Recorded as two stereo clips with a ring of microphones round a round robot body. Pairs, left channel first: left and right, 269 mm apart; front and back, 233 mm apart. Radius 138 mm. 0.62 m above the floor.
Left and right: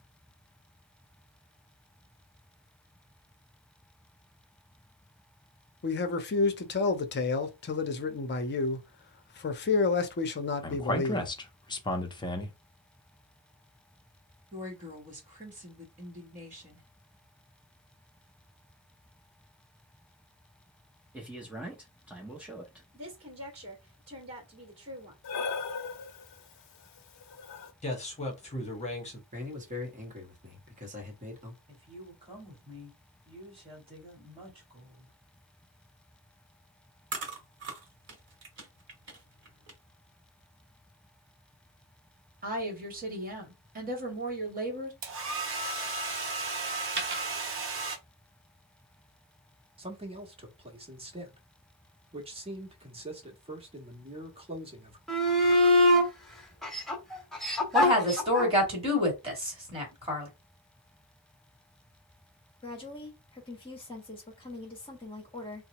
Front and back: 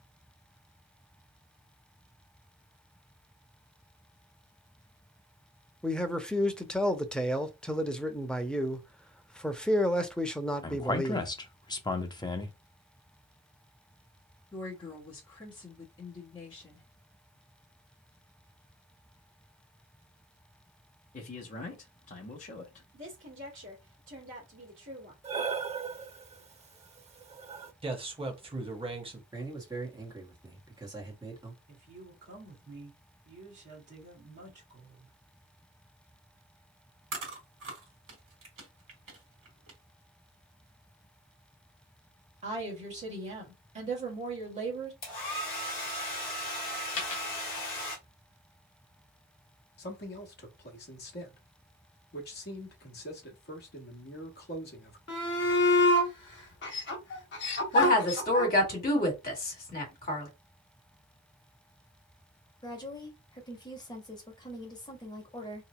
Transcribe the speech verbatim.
We have refused to tell the tale till it is written by you, for fear lest we shall not I'm be quite believed. Dressed, responded Fanny. Roy Girl was crimson with indignation. If he is right, time will show it. This conjecture turned out to be the true one. Death swept through the ranks, and Granny was very angry with me because I had made oh. If you will come with me, you shall dig up much gold. I of your city am, and evermore your labors. Something else took place instead, which seemed to consist at first in the mere closing of... What has the story got to do with this? Snapped Carly. Gradually, her confused senses were coming into something like order.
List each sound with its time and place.
5.8 s a man speaking: 85° left, 0.7 m
10.6 s a man speaking: 45° left, 0.6 m
14.5 s a woman speaking: 55° right, 1.1 m
21.1 s a man speaking: 10° right, 0.6 m
22.9 s a woman speaking: 155° right, 1.5 m
25.2 s breathing: 115° left, 0.6 m
27.8 s a man speaking: 135° left, 1.1 m
29.3 s a man speaking: 120° right, 1.1 m
31.7 s a woman speaking: 155° right, 1.8 m
37.1 s chewing: 135° right, 1.5 m
42.4 s a woman speaking: 130° right, 1.5 m
45.0 s a hair dryer: 50° right, 0.9 m
47.0 s a dropped coin: 40° right, 0.6 m
49.8 s a man speaking: 25° right, 1.1 m
55.1 s a shout: straight ahead, 1.2 m
57.7 s a woman speaking: 30° right, 1.6 m
62.6 s a woman speaking: 45° left, 1.1 m